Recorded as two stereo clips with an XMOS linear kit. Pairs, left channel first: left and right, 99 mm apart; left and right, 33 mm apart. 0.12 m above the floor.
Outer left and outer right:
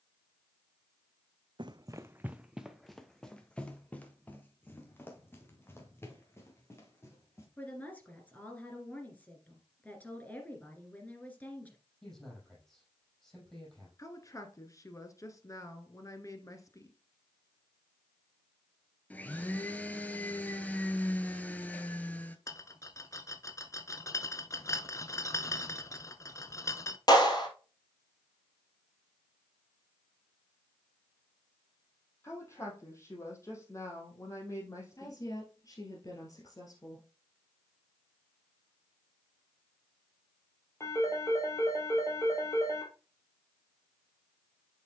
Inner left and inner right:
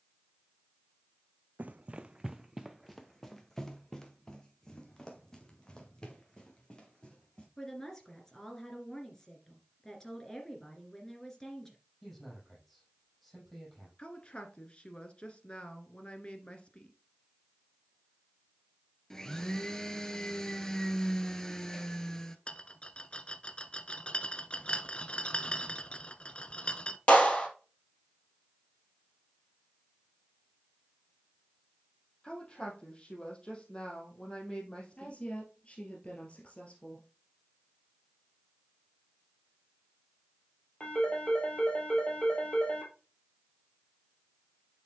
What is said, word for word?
For the muskrats all had a warning signal that told everybody when there was danger. He is not a prince, simply a cat. How attractive she was just now when I made my speech. How attractive she was just now when I made my speech. As yet, she had been unsuccessful.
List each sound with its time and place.
1.6 s running footsteps: 50° right (ahead or behind), 0.5 m; by 7.5 s 25° left (ahead or behind), 3.5 m
7.6 s a woman speaking: 15° left (ahead or behind), 2 m
12.0 s a man speaking: 5° left (ahead or behind), 5 m
14.0 s a woman speaking: 35° left (ahead or behind), 1.3 m
19.1 s a blender: 15° left (ahead or behind), 0.8 m
22.5 s a rattle: 35° left (ahead or behind), 0.6 m
27.1 s a clap: 40° left (ahead or behind), 3 m
32.2 s a woman speaking: 30° left (ahead or behind), 3.5 m
35.0 s a woman speaking: 35° left (ahead or behind), 2 m
40.8 s a phone ringing: 30° left (ahead or behind), 2 m